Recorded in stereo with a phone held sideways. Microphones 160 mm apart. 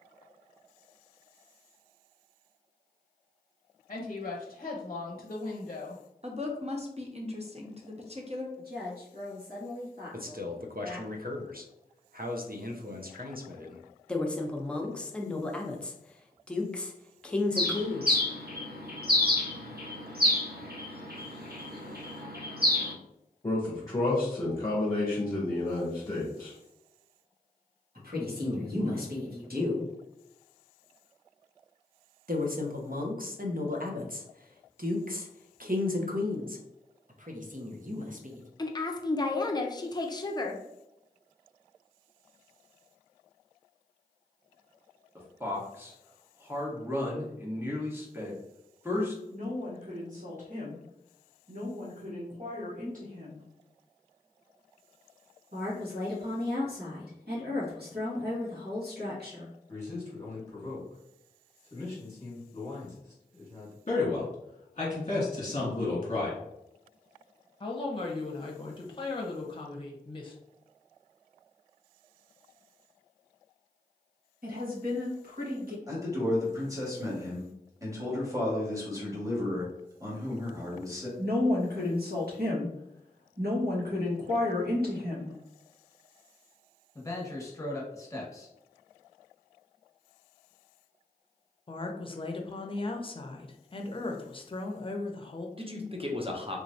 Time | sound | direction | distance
3.9 | a woman speaking | 40° left (ahead or behind) | 0.7 m
6.2 | a woman speaking | 40° right (ahead or behind) | 0.8 m
8.6 | a woman speaking | 70° right (ahead or behind) | 1.9 m
10.1 | a man speaking | 65° right (ahead or behind) | 0.6 m
14.1 | a woman speaking | 5° left (ahead or behind) | 0.6 m
17.6 | a bird | 75° right (ahead or behind) | 0.7 m
23.4 | a man speaking | 25° left (ahead or behind) | 1.0 m
27.9 | a woman speaking | 70° right (ahead or behind) | 1.5 m
32.3 | a woman speaking | 60° right (ahead or behind) | 0.7 m
37.1 | a woman speaking | 55° right (ahead or behind) | 0.7 m
38.6 | a woman speaking | 25° left (ahead or behind) | 0.5 m
45.1 | a man speaking | 15° right (ahead or behind) | 1.3 m
49.3 | a woman speaking | 55° right (ahead or behind) | 1.1 m
55.5 | a woman speaking | 85° right | 1.4 m
59.7 | a man speaking | 20° left (ahead or behind) | 1.4 m
63.9 | a man speaking | 35° left (ahead or behind) | 1.3 m
67.6 | a woman speaking | 30° left (ahead or behind) | 0.9 m
74.4 | a woman speaking | 65° right (ahead or behind) | 1.6 m
75.9 | a man speaking | 20° right (ahead or behind) | 1.8 m
81.2 | a woman speaking | 75° right (ahead or behind) | 1.6 m
87.0 | a man speaking | 20° left (ahead or behind) | 1.1 m
91.7 | a woman speaking | 35° left (ahead or behind) | 0.6 m
95.6 | a man speaking | 35° right (ahead or behind) | 0.7 m